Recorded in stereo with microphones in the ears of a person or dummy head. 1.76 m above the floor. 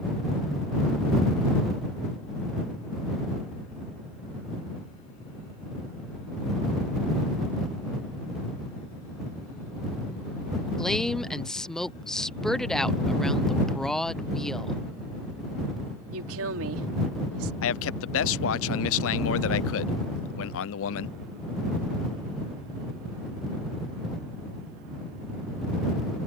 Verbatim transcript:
Flame and smoke spurted out around the broad wheel. You kill me. I have kept the best watch on Miss Langmore that I could, went on the woman.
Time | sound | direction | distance
10.8 | a woman speaking | centre (ahead or behind) | ?
16.1 | a woman speaking | 85° right | ?
17.6 | a man speaking | 80° left | ?